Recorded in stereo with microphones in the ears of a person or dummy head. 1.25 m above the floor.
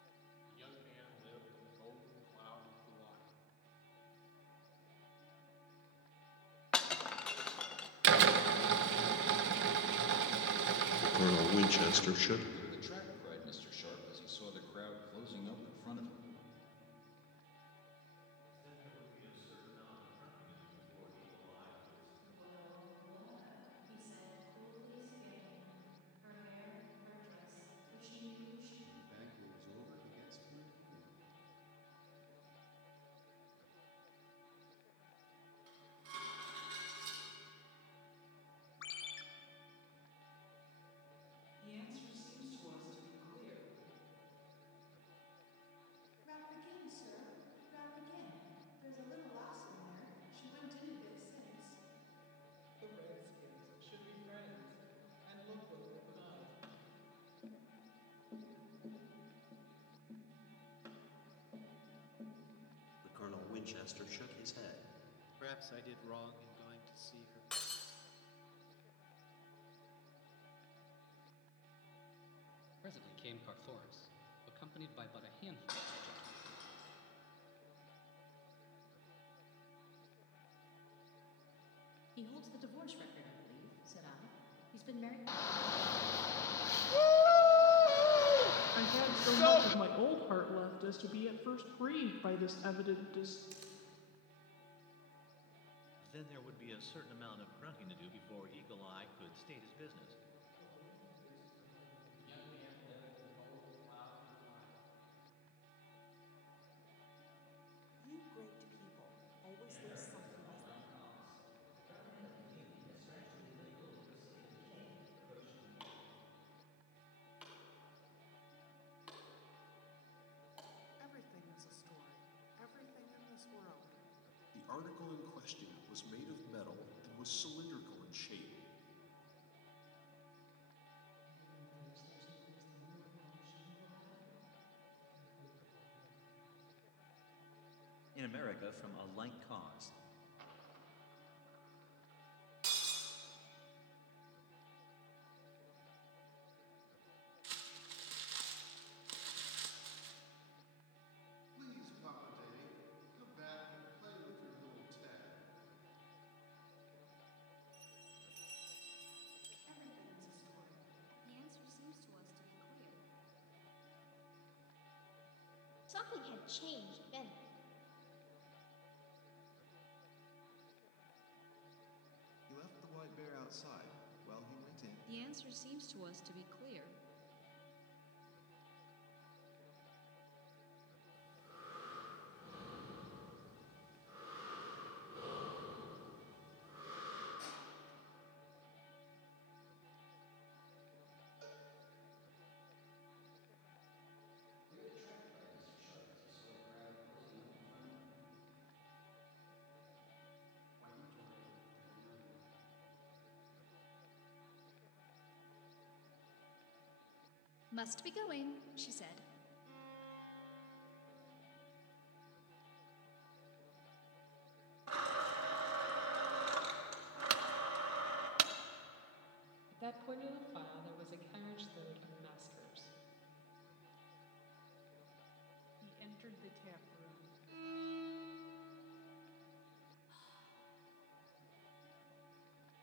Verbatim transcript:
The young man lived in a golden cloud of delight. Colonel Winchester should. To the track, cried Mister Sharp as he saw the crowd closing up in front of him. The answer seems to us to be clear. About the king, sir. About the king. There's a little lass in there. She went in a bit since. The Redskins should be friends. And look what they've done. The Colonel Winchester shook his head. Perhaps I did wrong in going to see her. Presently came Carthoris, accompanied by but a handful of gentlemen. He holds the divorce record, I believe, said I. He's been married. I had so no. much of my old heart left as to be at first grieved by this evident dis... Then there would be a certain amount of grunting to do before Eagle Eye could state his business. You great people always leave something like that. Everything is a story. Everything in this world. The article in question was made of metal and was cylindrical in shape. In America from a like cause. Please, Papa Davy, go back and play with your little Ted. Everything is a story. The answer seems to us to be clear. Something had changed then. He left the white bear outside while he went in. The answer seems to us to be clear. Must be going, she said. At that point in the file, there was a carriage load of maskers. He entered the tap room.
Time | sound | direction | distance
0.5 | a man speaking | centre (ahead or behind) | 4 m
6.7 | breaking glass | 10° left (ahead or behind) | 0.7 m
8.0 | a drill | 60° right (ahead or behind) | 0.6 m
11.0 | a man speaking | 30° left (ahead or behind) | 0.7 m
12.5 | a man speaking | 25° left (ahead or behind) | 1.7 m
18.5 | a man speaking | 10° right (ahead or behind) | 5 m
22.2 | a woman speaking | 80° right | 7 m
28.8 | a man speaking | 65° right (ahead or behind) | 2.5 m
35.7 | dishes clattering | 70° right (ahead or behind) | 5 m
38.8 | a ringtone | 60° left (ahead or behind) | 1.0 m
41.6 | a woman speaking | centre (ahead or behind) | 5 m
46.2 | a woman speaking | 90° left | 7.5 m
52.8 | a woman speaking | 60° right (ahead or behind) | 3.5 m
56.6 | tapping | 15° right (ahead or behind) | 1.6 m
63.0 | a man speaking | 80° left | 1.5 m
65.4 | a man speaking | 65° left (ahead or behind) | 0.8 m
67.5 | breaking glass | centre (ahead or behind) | 0.8 m
72.8 | a man speaking | 35° left (ahead or behind) | 1.0 m
75.7 | breaking glass | 75° left (ahead or behind) | 6.5 m
82.2 | a woman speaking | 60° left (ahead or behind) | 1.9 m
85.3 | a shout | 15° left (ahead or behind) | 0.5 m
88.8 | a woman speaking | 70° left (ahead or behind) | 0.7 m
93.5 | a finger snap | 50° right (ahead or behind) | 2.5 m
96.0 | a man speaking | 5° left (ahead or behind) | 0.8 m
100.6 | a man speaking | 80° left | 3.5 m
102.2 | a man speaking | 65° left (ahead or behind) | 7 m
108.0 | a woman speaking | 10° left (ahead or behind) | 0.8 m
109.7 | a man speaking | 15° right (ahead or behind) | 5.5 m
115.8 | chopping | 5° right (ahead or behind) | 4 m
121.0 | a woman speaking | 60° left (ahead or behind) | 1.0 m
124.5 | a man speaking | 80° left | 1.2 m
131.3 | a woman speaking | 80° right | 6.5 m
138.2 | a man speaking | 60° left (ahead or behind) | 0.8 m
140.4 | a dropped coin | 60° right (ahead or behind) | 1.5 m
142.6 | breaking glass | 45° right (ahead or behind) | 2.5 m
147.4 | crumpling | 60° right (ahead or behind) | 1.0 m
151.6 | a man speaking | 60° right (ahead or behind) | 2.5 m
157.7 | a bell | 55° right (ahead or behind) | 1.3 m
159.7 | a woman speaking | 80° right | 3 m
161.2 | a woman speaking | 85° right | 1.3 m
165.9 | a woman speaking | 30° left (ahead or behind) | 0.9 m
172.5 | a man speaking | 70° left (ahead or behind) | 1.0 m
175.1 | a woman speaking | 45° right (ahead or behind) | 0.7 m
181.1 | breathing | 20° right (ahead or behind) | 6 m
187.4 | crushing | 75° left (ahead or behind) | 2.5 m
191.4 | a cowbell | 85° right | 1.9 m
194.7 | a man speaking | 5° right (ahead or behind) | 6.5 m
200.8 | a man speaking | 65° right (ahead or behind) | 2 m
207.7 | a woman speaking | 40° left (ahead or behind) | 0.5 m
209.7 | a violin | 65° right (ahead or behind) | 0.8 m
214.9 | a blender | 75° right (ahead or behind) | 1.4 m
217.3 | a clunk | 75° right (ahead or behind) | 0.5 m
219.7 | a woman speaking | 30° right (ahead or behind) | 1.6 m
225.8 | a woman speaking | 15° right (ahead or behind) | 1.0 m
227.5 | a violin | 70° right (ahead or behind) | 2 m
230.1 | whispering | 55° left (ahead or behind) | 4 m